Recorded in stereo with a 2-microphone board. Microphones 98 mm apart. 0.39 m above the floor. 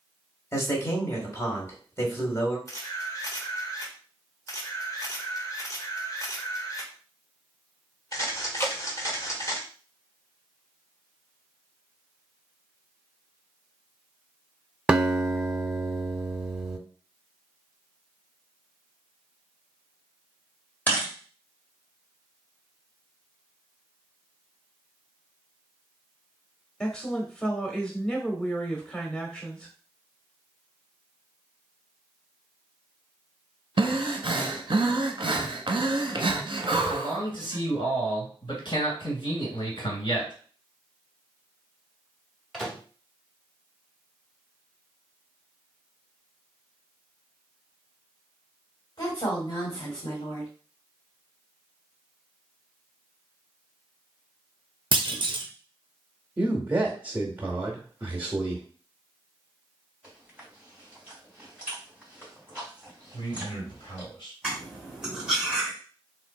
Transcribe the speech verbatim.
As they came near the pond, they flew lower Excellent fellow is never weary of kind actions. I long to see you all, but cannot conveniently come yet. That's all nonsense, my lord. You bet, said Pod, icily. We entered the palace.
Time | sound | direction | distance
0.5 | a man speaking | 25° left (ahead or behind) | 1.4 m
2.7 | a camera shutter | 35° left (ahead or behind) | 1.1 m
8.6 | dripping | 30° left (ahead or behind) | 1.5 m
14.9 | a guitar | 10° right (ahead or behind) | 0.7 m
20.9 | a camera shutter | 20° left (ahead or behind) | 1.7 m
26.8 | a woman speaking | 5° left (ahead or behind) | 0.8 m
33.8 | breathing | 55° right (ahead or behind) | 0.7 m
36.9 | a man speaking | 55° left (ahead or behind) | 2 m
42.5 | a microwave | 5° left (ahead or behind) | 1.1 m
49.0 | a woman speaking | 40° left (ahead or behind) | 1.9 m
54.9 | a clunk | 55° right (ahead or behind) | 0.5 m
56.4 | a man speaking | 15° right (ahead or behind) | 0.9 m
60.0 | chewing | 15° right (ahead or behind) | 2.5 m
63.1 | a man speaking | 40° left (ahead or behind) | 1.9 m
64.4 | cutlery clinking | 5° right (ahead or behind) | 2 m